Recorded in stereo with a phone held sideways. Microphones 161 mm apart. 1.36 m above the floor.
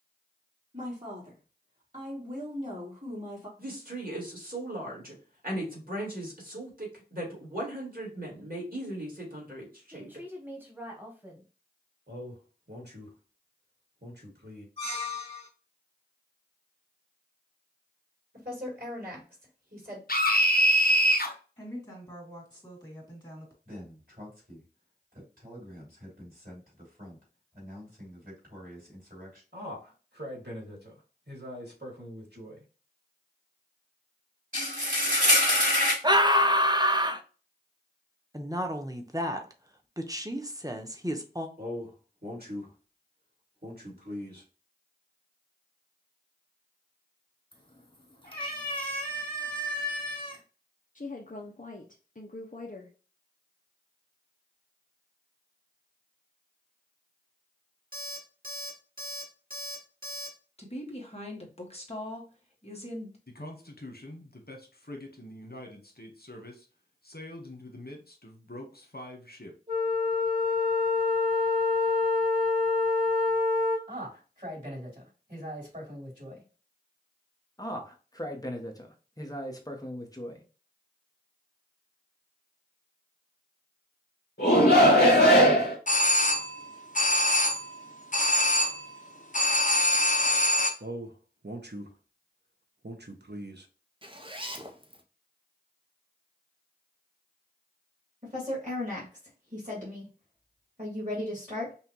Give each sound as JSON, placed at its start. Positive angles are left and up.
{"t": 0.7, "sound": "a woman speaking", "side_deg": -50, "distance_m": 3.0}
{"t": 3.6, "sound": "a woman speaking", "side_deg": -60, "distance_m": 2.0}
{"t": 9.9, "sound": "a woman speaking", "side_deg": -10, "distance_m": 0.9}
{"t": 12.1, "sound": "a man speaking", "side_deg": -80, "distance_m": 1.7}
{"t": 14.8, "sound": "a squeak", "side_deg": 35, "distance_m": 1.5}
{"t": 18.3, "sound": "a woman speaking", "side_deg": -65, "distance_m": 3.0}
{"t": 20.1, "sound": "a scream", "side_deg": 60, "distance_m": 0.9}
{"t": 21.6, "sound": "a woman speaking", "side_deg": 20, "distance_m": 2.0}
{"t": 23.6, "sound": "a man speaking", "side_deg": -55, "distance_m": 3.0}
{"t": 29.5, "sound": "a man speaking", "side_deg": -80, "distance_m": 1.9}
{"t": 34.5, "sound": "frying", "side_deg": -50, "distance_m": 3.0}
{"t": 36.0, "sound": "a scream", "side_deg": -25, "distance_m": 0.5}
{"t": 38.3, "sound": "a woman speaking", "side_deg": -20, "distance_m": 0.6}
{"t": 41.6, "sound": "a man speaking", "side_deg": -65, "distance_m": 2.5}
{"t": 47.5, "sound": "a cat meowing", "side_deg": 30, "distance_m": 2.5}
{"t": 51.0, "sound": "a woman speaking", "side_deg": 50, "distance_m": 0.6}
{"t": 57.9, "sound": "an alarm clock", "side_deg": -60, "distance_m": 1.5}
{"t": 60.6, "sound": "a woman speaking", "side_deg": 35, "distance_m": 1.2}
{"t": 63.3, "sound": "a man speaking", "side_deg": 65, "distance_m": 1.0}
{"t": 69.7, "sound": "a flute", "side_deg": -55, "distance_m": 1.6}
{"t": 73.9, "sound": "a man speaking", "side_deg": -55, "distance_m": 3.0}
{"t": 77.6, "sound": "a man speaking", "side_deg": 20, "distance_m": 0.9}
{"t": 84.4, "sound": "a shout", "side_deg": 75, "distance_m": 1.5}
{"t": 85.9, "sound": "a doorbell", "side_deg": 50, "distance_m": 0.7}
{"t": 90.8, "sound": "a man speaking", "side_deg": -80, "distance_m": 0.6}
{"t": 94.0, "sound": "a zipper", "side_deg": -30, "distance_m": 0.6}
{"t": 98.2, "sound": "a woman speaking", "side_deg": -50, "distance_m": 1.8}